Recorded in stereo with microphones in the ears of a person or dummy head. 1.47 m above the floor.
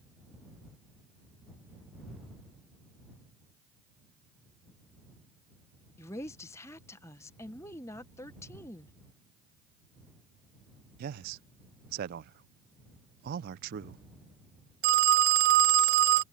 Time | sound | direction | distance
6.0 | a woman speaking | 15° left (ahead or behind) | ?
11.0 | a man speaking | 55° right (ahead or behind) | ?
14.8 | a phone ringing | 60° right (ahead or behind) | ?